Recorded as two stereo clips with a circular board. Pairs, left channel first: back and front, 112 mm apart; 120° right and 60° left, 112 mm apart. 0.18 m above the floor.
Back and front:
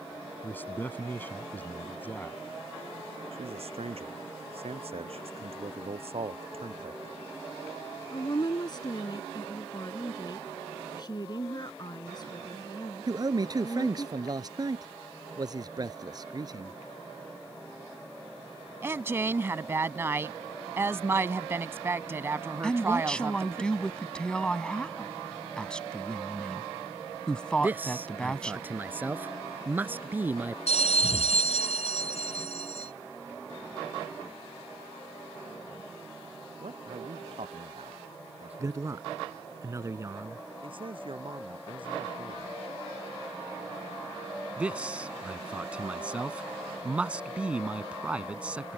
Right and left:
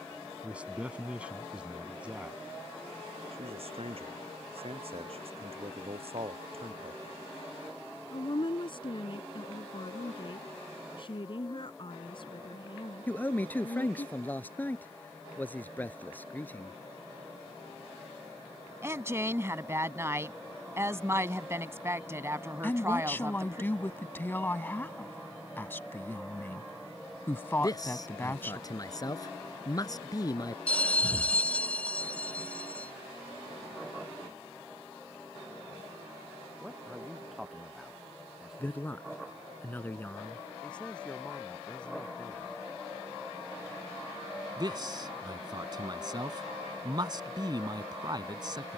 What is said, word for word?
This definition is not exact. She's a stranger. Sam said she's come to work at Old Salt at the turnpike. A woman was standing at her garden gate, shading her eyes with her hand. You owe me two francs from last night, was his breathless greeting. Aunt Jane had a bad night, as might have been expected after her and trials. And what shall I do with the tail I have? Asked the young man, who thought this, that the bachelor... I thought to myself, must be my... What are we talking about? Good luck. Another yawn. He says your mama is not good. This, I thought to myself, must be my private secretary.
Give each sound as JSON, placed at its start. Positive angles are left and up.
{"t": 0.4, "sound": "a man speaking", "azimuth_deg": 125}
{"t": 3.3, "sound": "a man speaking", "azimuth_deg": 30}
{"t": 8.1, "sound": "a woman speaking", "azimuth_deg": -145}
{"t": 13.1, "sound": "a man speaking", "azimuth_deg": -50}
{"t": 18.8, "sound": "a woman speaking", "azimuth_deg": 35}
{"t": 22.6, "sound": "a woman speaking", "azimuth_deg": -115}
{"t": 27.6, "sound": "a man speaking", "azimuth_deg": -70}
{"t": 30.7, "sound": "a bell", "azimuth_deg": 160}
{"t": 36.6, "sound": "a man speaking", "azimuth_deg": -25}
{"t": 38.6, "sound": "a man speaking", "azimuth_deg": -50}
{"t": 40.6, "sound": "a man speaking", "azimuth_deg": -40}
{"t": 44.6, "sound": "a man speaking", "azimuth_deg": 75}